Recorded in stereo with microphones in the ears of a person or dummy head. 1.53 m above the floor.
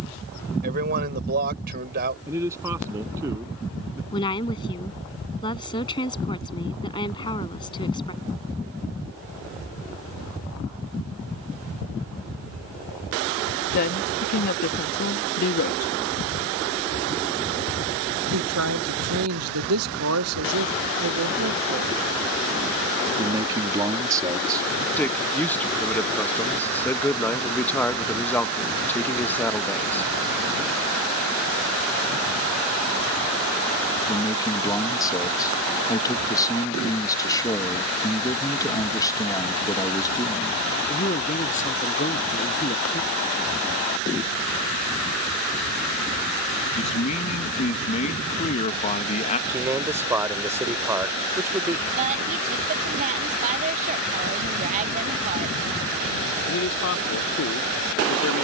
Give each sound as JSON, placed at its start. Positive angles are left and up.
{"t": 0.6, "sound": "a man speaking", "side_deg": -50}
{"t": 2.3, "sound": "a man speaking", "side_deg": -15}
{"t": 4.1, "sound": "a woman speaking", "side_deg": 25}
{"t": 13.7, "sound": "a woman speaking", "side_deg": 50}
{"t": 18.3, "sound": "a man speaking", "side_deg": -80}
{"t": 23.2, "sound": "a man speaking", "side_deg": -20}
{"t": 25.0, "sound": "a man speaking", "side_deg": 10}
{"t": 34.1, "sound": "a man speaking", "side_deg": 20}
{"t": 40.9, "sound": "a man speaking", "side_deg": 40}
{"t": 46.8, "sound": "a man speaking", "side_deg": 35}
{"t": 49.5, "sound": "a man speaking", "side_deg": -15}
{"t": 51.9, "sound": "a woman speaking", "side_deg": -40}
{"t": 56.5, "sound": "a man speaking", "side_deg": 60}